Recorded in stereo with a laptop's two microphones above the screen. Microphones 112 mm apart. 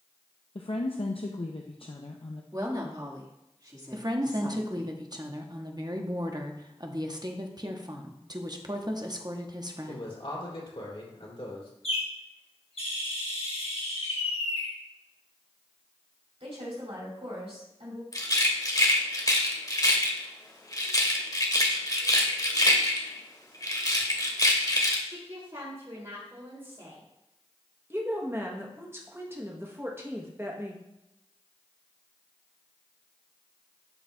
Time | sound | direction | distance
0.6 | a woman speaking | 55° left (ahead or behind) | 0.6 m
2.5 | a woman speaking | 35° right (ahead or behind) | 1.7 m
3.9 | a woman speaking | 40° right (ahead or behind) | 0.8 m
9.9 | a man speaking | 55° left (ahead or behind) | 2.5 m
11.8 | a bird | 75° left (ahead or behind) | 3.5 m
16.4 | a woman speaking | 75° right (ahead or behind) | 2.5 m
18.1 | a rattle | 35° left (ahead or behind) | 1.2 m
25.1 | a woman speaking | 40° right (ahead or behind) | 3 m
27.9 | a woman speaking | 20° right (ahead or behind) | 1.0 m